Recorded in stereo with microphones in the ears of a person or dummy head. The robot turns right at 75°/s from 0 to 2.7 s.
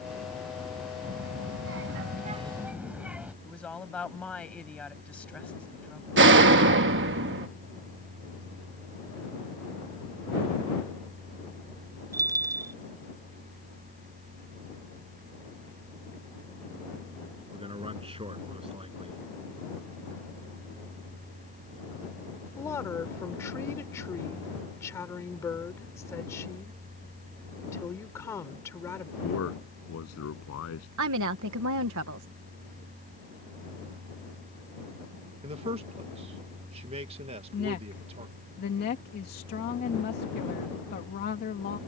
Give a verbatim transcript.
It was all about my idiotic distress syndrome. We're gonna run short, most likely. Flutter from tree to tree, chattering bird, said she, till you come to Ratiford. Or was the reply. I may now think of my own troubles. In the first place, she makes a nest neck. Worthy of a target. The neck is strong and muscular, but rather long.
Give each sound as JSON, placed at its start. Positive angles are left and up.
{"t": 1.0, "sound": "a child speaking", "azimuth_deg": -135}
{"t": 3.4, "sound": "a woman speaking", "side_deg": 5}
{"t": 6.2, "sound": "a door slam", "side_deg": -60}
{"t": 12.1, "sound": "a bell", "side_deg": -20}
{"t": 17.5, "sound": "a man speaking", "side_deg": -25}
{"t": 22.6, "sound": "a woman speaking", "side_deg": 15}
{"t": 29.2, "sound": "a man speaking", "side_deg": 80}
{"t": 31.0, "sound": "a woman speaking", "side_deg": -75}
{"t": 35.4, "sound": "a man speaking", "side_deg": -35}
{"t": 37.5, "sound": "a woman speaking", "side_deg": 50}